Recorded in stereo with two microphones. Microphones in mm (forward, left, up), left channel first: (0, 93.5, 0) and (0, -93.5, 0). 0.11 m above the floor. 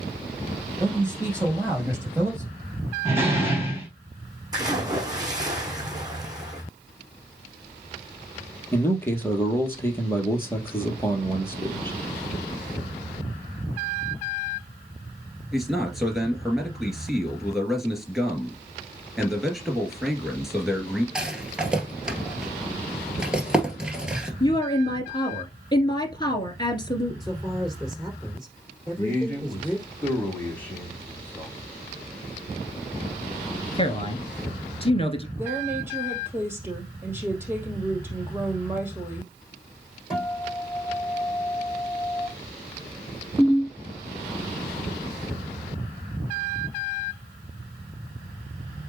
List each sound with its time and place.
0.8 s a man speaking: 15° right (ahead or behind), 5 m
3.0 s a door slam: 15° right (ahead or behind), 3.5 m
4.5 s a splash: 20° right (ahead or behind), 1.9 m
8.7 s a man speaking: 10° left (ahead or behind), 2 m
15.5 s a man speaking: centre (ahead or behind), 2 m
21.1 s a rattle: 5° right (ahead or behind), 1.6 m
24.4 s a woman speaking: 25° left (ahead or behind), 1.5 m
27.2 s a man speaking: centre (ahead or behind), 4.5 m
29.0 s a man speaking: 10° left (ahead or behind), 4 m
33.7 s a man speaking: 30° left (ahead or behind), 1.2 m
35.4 s a woman speaking: 10° right (ahead or behind), 3 m
40.1 s a guitar: centre (ahead or behind), 4.5 m
43.4 s a ringtone: 5° left (ahead or behind), 3.5 m